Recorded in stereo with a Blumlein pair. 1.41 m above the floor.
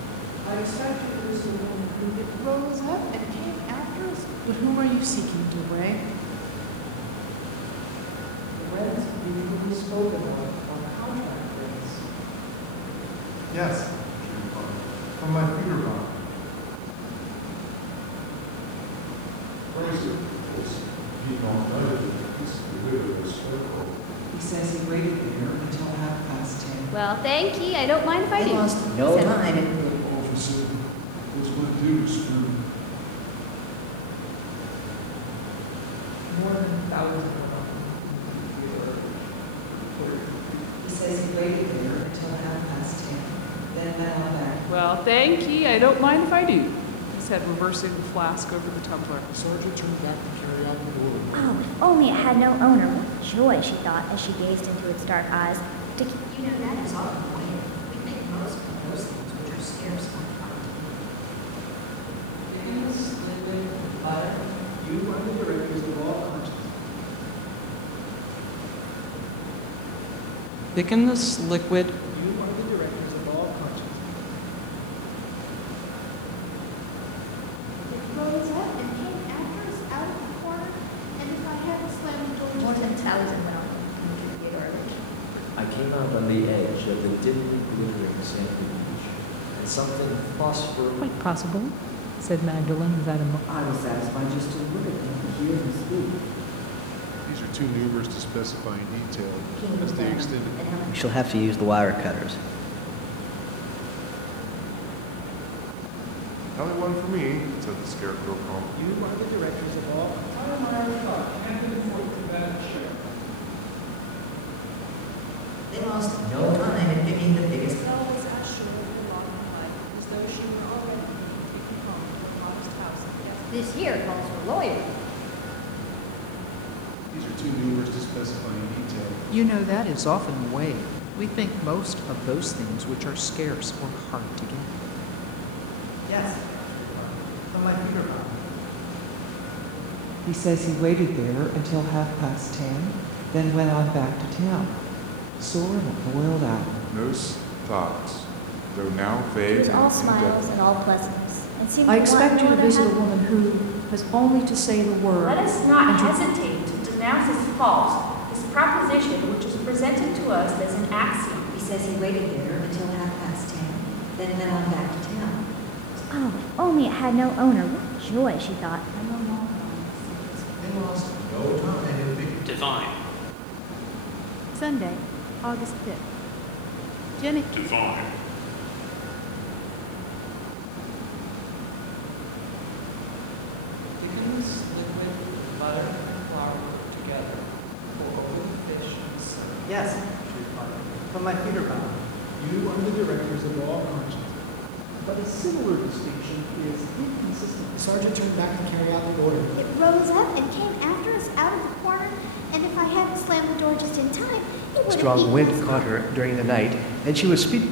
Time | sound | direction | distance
0.4 | a woman speaking | 60° right | 3 m
2.2 | a woman speaking | 40° right | 1.5 m
4.5 | a woman speaking | 55° right | 1.0 m
8.6 | a woman speaking | 45° right | 3.5 m
13.5 | a man speaking | 30° left | 2.5 m
19.7 | a man speaking | 55° right | 5.5 m
24.3 | a woman speaking | 25° right | 3.5 m
26.9 | a woman speaking | 25° left | 1.1 m
28.4 | a man speaking | 15° right | 2.5 m
29.8 | a man speaking | 50° right | 2.5 m
36.3 | a woman speaking | 65° left | 1.0 m
40.8 | a woman speaking | 60° right | 5.5 m
44.7 | a woman speaking | 55° left | 0.7 m
49.3 | a man speaking | 65° left | 0.8 m
51.3 | a woman speaking | 60° right | 0.7 m
56.3 | a woman speaking | 5° left | 5 m
62.5 | a woman speaking | 65° right | 4 m
64.8 | a man speaking | 5° left | 4.5 m
70.8 | a woman speaking | 5° left | 0.7 m
72.1 | a man speaking | 65° left | 1.0 m
77.9 | a woman speaking | 45° left | 1.4 m
82.5 | a woman speaking | 65° left | 1.0 m
85.6 | a man speaking | 60° left | 1.4 m
91.0 | a woman speaking | 10° right | 0.6 m
93.5 | a woman speaking | 15° left | 3 m
97.3 | a man speaking | 50° right | 0.8 m
99.5 | a woman speaking | 20° right | 4 m
100.9 | a man speaking | 5° left | 0.9 m
106.6 | a man speaking | 25° right | 1.4 m
108.8 | a man speaking | 60° right | 1.0 m
110.3 | a man speaking | 65° right | 5 m
115.7 | a man speaking | 5° left | 5 m
117.8 | a woman speaking | 65° right | 0.8 m
123.5 | a woman speaking | 25° left | 1.8 m
127.1 | a man speaking | 30° right | 1.9 m
129.3 | a woman speaking | 35° left | 0.7 m
136.1 | a man speaking | 65° left | 1.2 m
140.3 | a woman speaking | 30° right | 0.8 m
146.9 | a man speaking | 25° right | 1.2 m
149.5 | a woman speaking | 70° right | 0.6 m
151.9 | a woman speaking | 35° right | 1.1 m
155.2 | a woman speaking | 5° right | 4.5 m
161.5 | a woman speaking | straight ahead | 4 m
166.1 | a woman speaking | 15° right | 0.5 m
168.9 | a woman speaking | 25° right | 1.5 m
170.6 | a man speaking | 5° left | 4.5 m
172.4 | a man speaking | 15° left | 1.4 m
174.6 | a woman speaking | straight ahead | 0.7 m
177.5 | a man speaking | 65° left | 1.1 m
184.0 | a woman speaking | 65° right | 1.2 m
189.7 | a man speaking | 5° right | 3 m
192.4 | a man speaking | 15° left | 2 m
195.0 | a man speaking | 45° right | 1.2 m
197.8 | a man speaking | 65° right | 1.1 m
199.6 | a woman speaking | 65° left | 0.8 m
204.9 | a man speaking | 5° right | 1.2 m